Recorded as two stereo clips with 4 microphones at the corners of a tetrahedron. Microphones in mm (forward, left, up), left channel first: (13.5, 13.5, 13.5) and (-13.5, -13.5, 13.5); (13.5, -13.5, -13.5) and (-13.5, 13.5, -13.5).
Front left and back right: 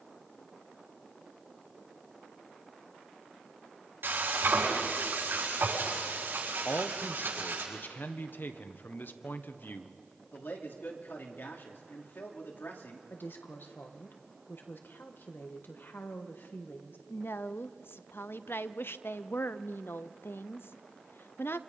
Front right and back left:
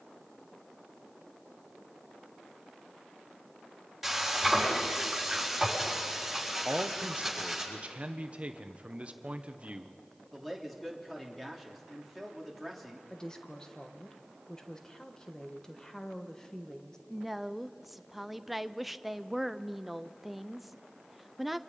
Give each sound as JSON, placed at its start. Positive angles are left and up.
{"t": 4.0, "sound": "frying", "azimuth_deg": -140, "distance_m": 6.5}
{"t": 6.7, "sound": "a man speaking", "azimuth_deg": 75, "distance_m": 1.2}
{"t": 10.3, "sound": "a man speaking", "azimuth_deg": 40, "distance_m": 3.0}
{"t": 13.1, "sound": "a woman speaking", "azimuth_deg": 25, "distance_m": 1.8}
{"t": 17.1, "sound": "a woman speaking", "azimuth_deg": 45, "distance_m": 0.7}